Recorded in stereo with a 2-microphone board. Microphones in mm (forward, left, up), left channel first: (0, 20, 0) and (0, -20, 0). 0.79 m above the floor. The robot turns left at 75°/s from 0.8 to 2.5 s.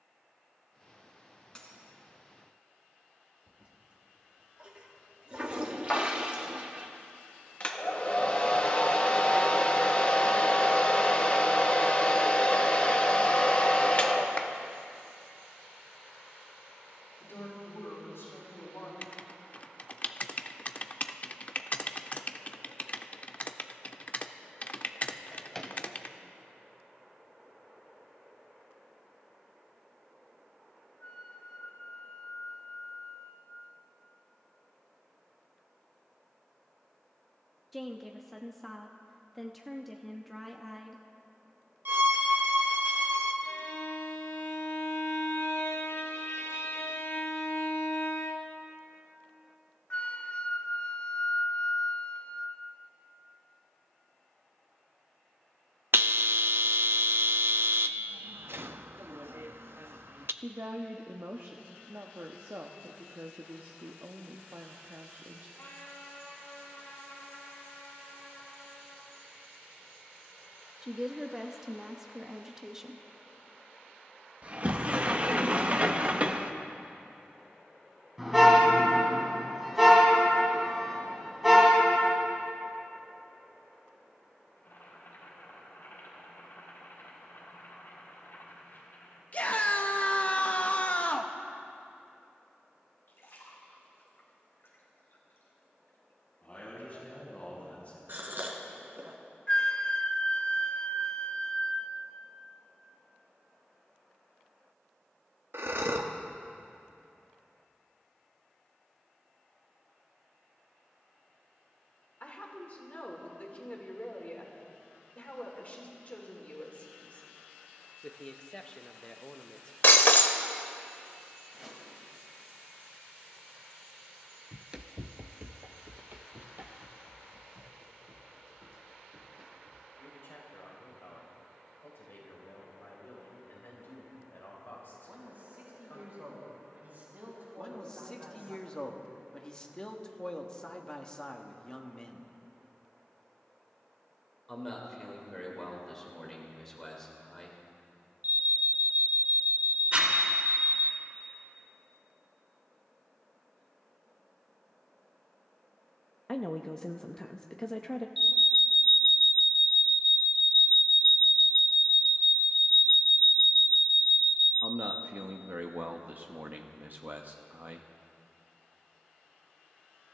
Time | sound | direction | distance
1.6 | a dropped coin | 20° left (ahead or behind) | 3 m
3.5 | a toilet flushing | 35° right (ahead or behind) | 1.4 m
5.9 | a clap | 40° left (ahead or behind) | 1.1 m
7.6 | a hair dryer | 30° left (ahead or behind) | 1.3 m
14.4 | a clap | 30° left (ahead or behind) | 0.8 m
17.2 | a woman speaking | 85° left | 7 m
19.0 | writing | 35° left (ahead or behind) | 0.6 m
25.1 | a drawer | 10° left (ahead or behind) | 1.6 m
31.0 | a flute | 50° left (ahead or behind) | 2 m
37.7 | a woman speaking | centre (ahead or behind) | 0.8 m
41.9 | a violin | 65° right (ahead or behind) | 1.4 m
43.4 | a violin | 80° left | 1.1 m
49.9 | a flute | 30° left (ahead or behind) | 0.6 m
55.9 | a bell | 70° right (ahead or behind) | 0.5 m
60.4 | a woman speaking | 65° right (ahead or behind) | 0.9 m
65.6 | a trumpet | 80° left | 4.5 m
70.8 | a woman speaking | 10° right (ahead or behind) | 0.8 m
74.4 | a sliding door | 35° right (ahead or behind) | 0.8 m
78.2 | a car horn | 5° right (ahead or behind) | 3.5 m
84.6 | boiling | 65° left (ahead or behind) | 4 m
89.3 | a scream | 35° left (ahead or behind) | 1.1 m
93.1 | a splash | 70° left (ahead or behind) | 3.5 m
96.4 | a man speaking | 35° left (ahead or behind) | 5 m
98.1 | a gasp | 55° right (ahead or behind) | 2 m
99.5 | a flute | 25° left (ahead or behind) | 0.8 m
105.5 | breathing | 70° right (ahead or behind) | 0.9 m
112.2 | a woman speaking | 35° left (ahead or behind) | 2.5 m
118.0 | a man speaking | 20° left (ahead or behind) | 0.7 m
119.8 | breaking glass | 55° left (ahead or behind) | 0.9 m
121.5 | a whoosh | 10° right (ahead or behind) | 3 m
124.5 | running footsteps | 10° right (ahead or behind) | 0.7 m
130.0 | a man speaking | 65° left (ahead or behind) | 3.5 m
135.1 | a man speaking | 55° right (ahead or behind) | 6.5 m
137.6 | a man speaking | 20° left (ahead or behind) | 1.3 m
144.5 | a man speaking | 15° left (ahead or behind) | 2.5 m
148.2 | an alarm | 50° right (ahead or behind) | 0.6 m
149.9 | a zipper | 40° right (ahead or behind) | 4 m
156.3 | a woman speaking | 15° left (ahead or behind) | 0.6 m
158.2 | an alarm | 5° left (ahead or behind) | 1.1 m
164.6 | a man speaking | 50° right (ahead or behind) | 0.9 m